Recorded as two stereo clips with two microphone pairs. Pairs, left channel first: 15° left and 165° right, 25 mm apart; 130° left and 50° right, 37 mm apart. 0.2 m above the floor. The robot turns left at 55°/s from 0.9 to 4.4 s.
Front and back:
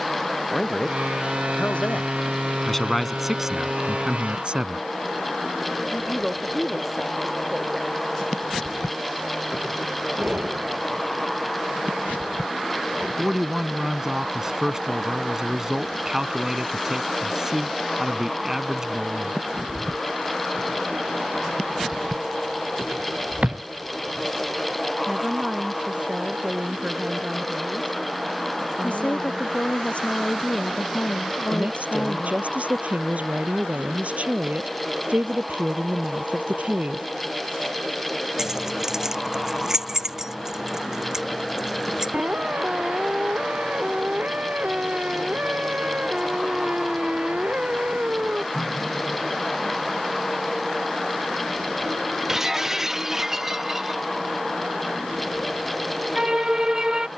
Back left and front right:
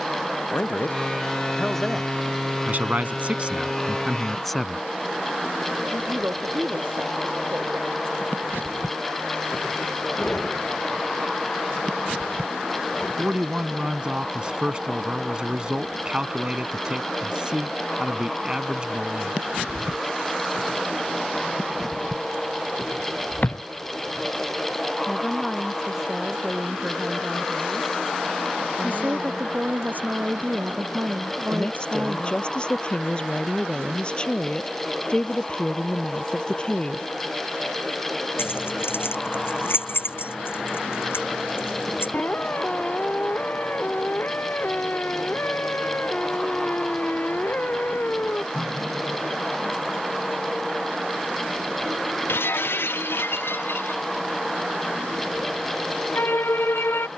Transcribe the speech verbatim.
Bravery? How's that? I shall rise at six now and come here at seven. You, you don't believe in sacrifice. forty-one runs off his first over was a result calculated to take conceit out of the average bowler. Never mind, she said, laying her hand on hers. You say that the boy has no idea of money. The next day, just as the king was riding away in his chariot, David appeared in the mouth of the cave.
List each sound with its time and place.
0.5 s a man speaking: 90° left; by 2.1 s 25° left
2.7 s a man speaking: 55° right; by 4.8 s 150° right
5.9 s a woman speaking: 85° right
10.2 s breathing: straight behind
13.2 s a man speaking: 105° right
19.8 s a thud: 170° left
25.1 s a woman speaking: 130° right
28.8 s a woman speaking: 10° right
31.5 s a woman speaking: 170° right
38.4 s keys jangling: 125° left
42.1 s a squeak: 175° left
48.5 s a running tap: 60° left
52.3 s breaking glass: 125° left
56.2 s a violin: 140° left